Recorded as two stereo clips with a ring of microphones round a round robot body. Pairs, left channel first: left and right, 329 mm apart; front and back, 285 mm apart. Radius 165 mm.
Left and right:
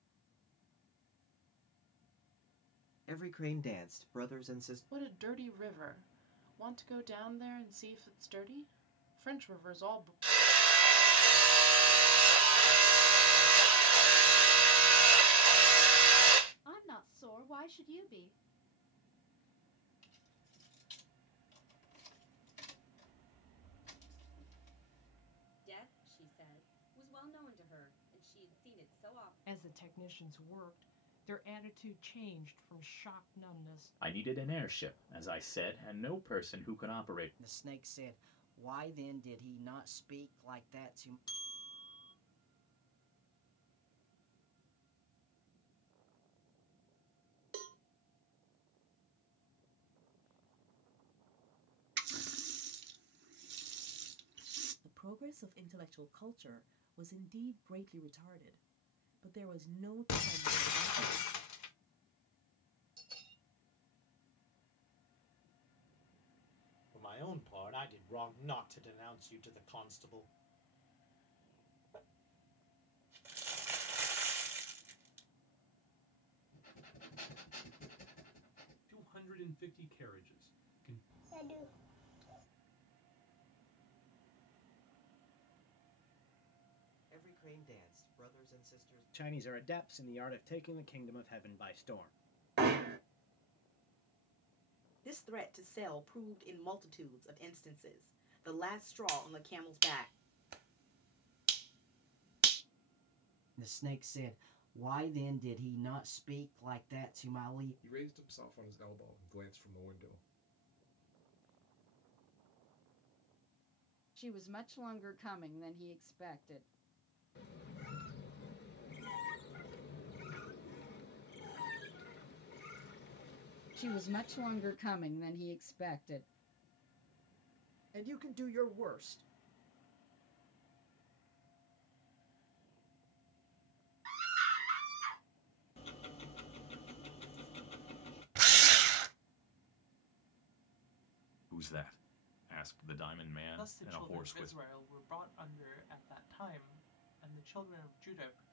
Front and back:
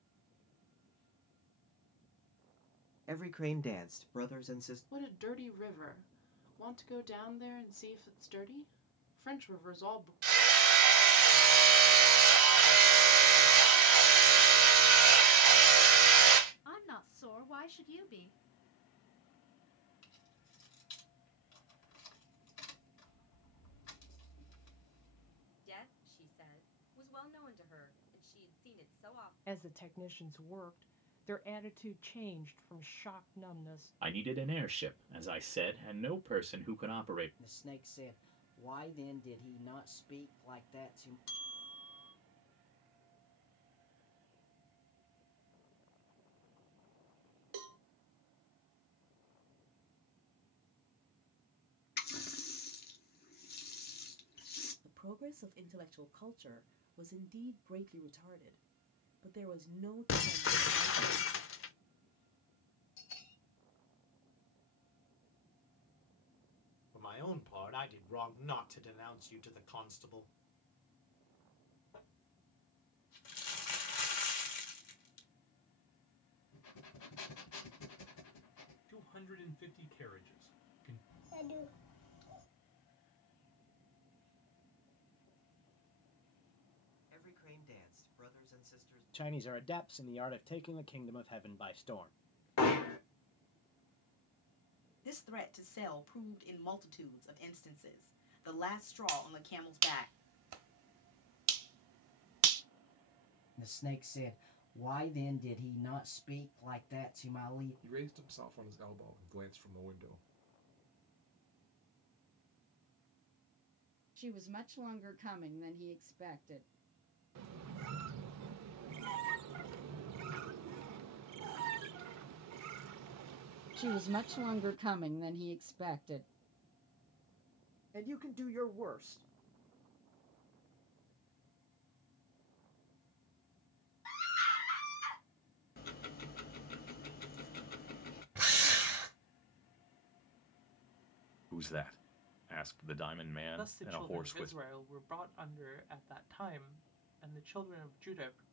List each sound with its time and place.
3.1 s a man speaking: 105° left, 1.1 m; by 4.8 s 20° right, 1.1 m
4.9 s a woman speaking: 45° right, 0.9 m
10.2 s hammering: 160° right, 1.3 m
16.6 s a woman speaking: 15° left, 1.0 m
20.0 s keys jangling: 20° left, 2.5 m
25.7 s a woman speaking: 20° left, 1.9 m
29.5 s a woman speaking: 80° left, 0.8 m
34.0 s a man speaking: 155° left, 0.8 m
37.4 s a man speaking: 70° right, 0.8 m
41.3 s a bell: 10° left, 1.7 m
47.5 s a cowbell: 145° right, 0.6 m
52.0 s a running tap: 45° right, 0.7 m
54.8 s a woman speaking: 135° right, 0.9 m
60.1 s breaking glass: 45° left, 0.7 m
63.0 s a bell: 15° right, 1.5 m
66.9 s a man speaking: 20° left, 1.9 m
71.9 s crumpling: 5° right, 2 m
76.5 s breathing: 20° left, 1.8 m
78.9 s a man speaking: 30° left, 1.8 m
81.1 s a child speaking: straight ahead, 2.0 m
87.1 s a man speaking: 15° left, 2.5 m
89.1 s a man speaking: 55° left, 0.7 m
92.6 s hammering: 30° right, 1.2 m
95.0 s a woman speaking: 5° left, 1.6 m
99.1 s a finger snap: 150° right, 0.9 m
103.6 s a man speaking: 55° right, 1.2 m
107.8 s a man speaking: 140° left, 1.1 m
114.2 s a woman speaking: 175° left, 0.8 m
117.3 s a squeak: 150° left, 0.5 m
123.8 s a woman speaking: 125° left, 0.6 m
127.9 s a woman speaking: 105° right, 0.8 m
134.1 s a scream: 25° right, 2 m
135.8 s ticking: 30° left, 0.6 m
138.3 s a drill: 95° right, 0.7 m
141.5 s a man speaking: 85° left, 0.8 m
143.6 s a woman speaking: 95° left, 1.5 m